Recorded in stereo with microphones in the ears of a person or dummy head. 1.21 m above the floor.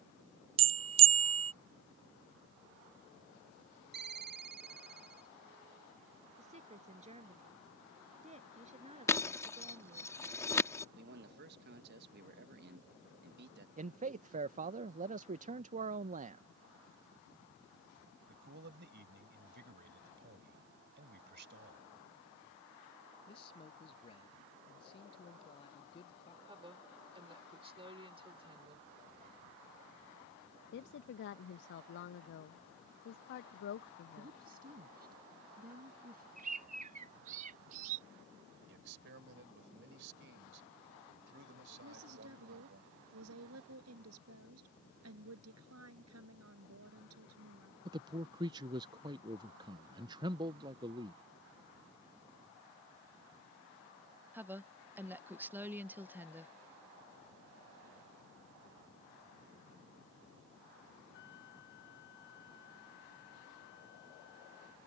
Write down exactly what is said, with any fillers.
secret's in Germany. Dick, you should know it's the Danube. We won the first contest we were ever in, and beat that... In faith, fair father, let us return to our own land. The cool of the evening invigorated the pony, and we pushed on. This smoke was red, and seemed to imply a good fat cover, and left it slowly until tender. Bibbs had forgotten himself long ago. His heart broke for her. He looked astonished. Then he experimented with many schemes and threw them aside. Missus W was a little indisposed and would decline coming on board until tomorrow. But the poor creature was quite overcome and trembled like a leaf. Cover and let cook slowly until tender.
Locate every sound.
0.6 s a bell: 35° right (ahead or behind)
3.9 s a ringtone: 50° right (ahead or behind)
6.4 s a woman speaking: 30° right (ahead or behind)
9.1 s breaking glass: 15° left (ahead or behind)
10.9 s a man speaking: 60° right (ahead or behind)
13.8 s a man speaking: 35° right (ahead or behind)
18.3 s a man speaking: 50° right (ahead or behind)
23.3 s a man speaking: 30° left (ahead or behind)
26.5 s a woman speaking: 25° right (ahead or behind)
30.7 s a woman speaking: 65° left (ahead or behind)
34.2 s a woman speaking: 40° right (ahead or behind)
36.4 s a bird: 40° right (ahead or behind)
38.7 s a man speaking: 65° right (ahead or behind)
41.8 s a woman speaking: 85° right
47.9 s a man speaking: 25° right (ahead or behind)
54.3 s a woman speaking: 15° right (ahead or behind)
61.1 s a trumpet: 65° left (ahead or behind)